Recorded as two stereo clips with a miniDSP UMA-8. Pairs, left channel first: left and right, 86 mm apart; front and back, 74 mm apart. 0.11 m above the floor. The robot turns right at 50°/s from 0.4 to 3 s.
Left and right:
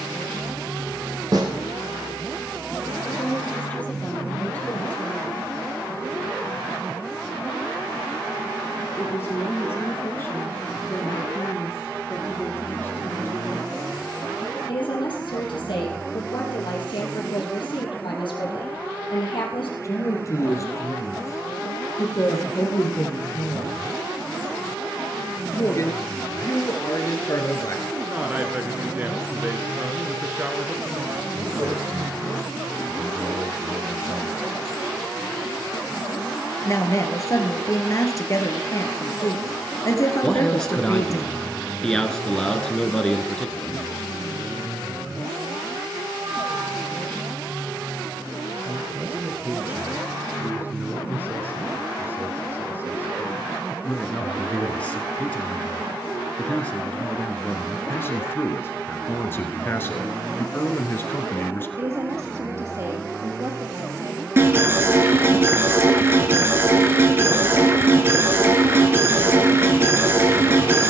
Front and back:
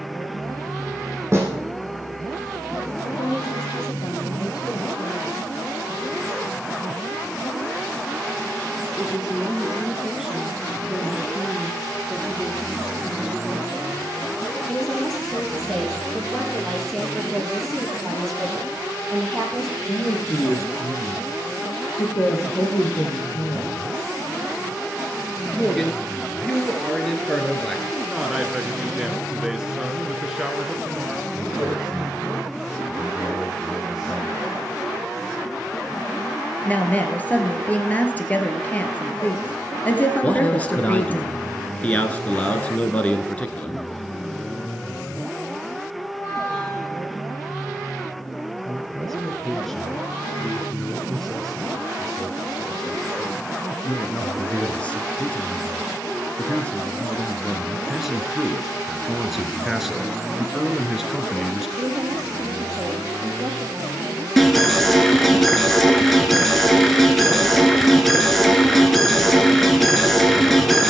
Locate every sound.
1.3 s a snare drum: 130° right, 3.5 m; by 1.5 s 120° right, 3.5 m
3.1 s a woman speaking: 20° left, 3 m
8.9 s a woman speaking: 105° left, 1.2 m
14.7 s a woman speaking: 85° left, 3.5 m
19.8 s a man speaking: 40° left, 2.5 m
25.5 s a man speaking: 80° left, 1.4 m
27.9 s a man speaking: 115° right, 1.1 m
31.3 s a man speaking: 100° right, 5.5 m
36.6 s a woman speaking: 60° left, 1.5 m
40.2 s a man speaking: 25° left, 1.1 m
46.0 s a squeak: 65° right, 6.5 m
48.6 s a man speaking: 80° right, 1.4 m
53.8 s a man speaking: 40° left, 1.1 m
57.9 s a man speaking: 100° left, 1.1 m
61.8 s a woman speaking: 130° right, 1.9 m
64.4 s an alarm: 85° right, 1.2 m